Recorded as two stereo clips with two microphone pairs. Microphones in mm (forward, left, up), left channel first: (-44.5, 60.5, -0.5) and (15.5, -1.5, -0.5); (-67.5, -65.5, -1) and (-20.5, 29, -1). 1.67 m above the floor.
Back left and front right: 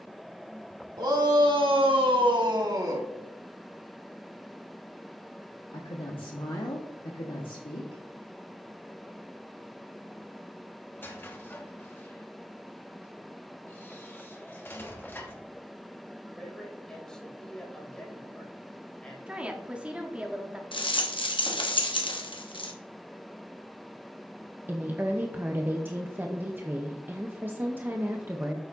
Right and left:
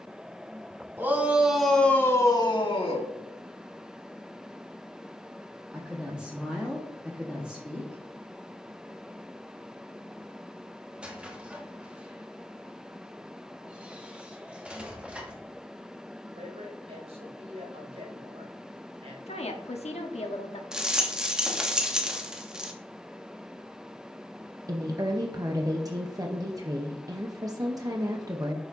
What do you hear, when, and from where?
1.0 s a shout: 10° right, 2 m; by 3.1 s 100° right, 1.8 m
5.7 s a woman speaking: 145° left, 1.3 m
10.9 s a squeak: 135° left, 1.2 m
16.3 s a man speaking: 50° left, 3 m
19.3 s a woman speaking: 125° right, 1.2 m
20.7 s a rattle: 150° left, 0.9 m
24.7 s a woman speaking: 15° left, 0.7 m